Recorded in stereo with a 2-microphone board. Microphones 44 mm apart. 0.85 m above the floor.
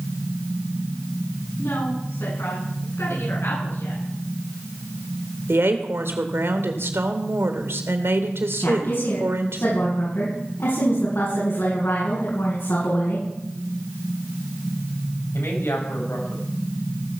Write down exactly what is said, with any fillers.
No, said Trot. It's got to eat our apples yet. The acorns were ground in stone mortars and made into soup or into... said Lord Rumpert, as soon as the fuss of his late arrival had worn itself away. He made the offer abruptly.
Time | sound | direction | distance
1.6 | a woman speaking | 75° left (ahead or behind) | 8.5 m
5.5 | a woman speaking | 65° right (ahead or behind) | 2.5 m
8.6 | a woman speaking | 75° left (ahead or behind) | 7.5 m
15.3 | a man speaking | 75° left (ahead or behind) | 5.5 m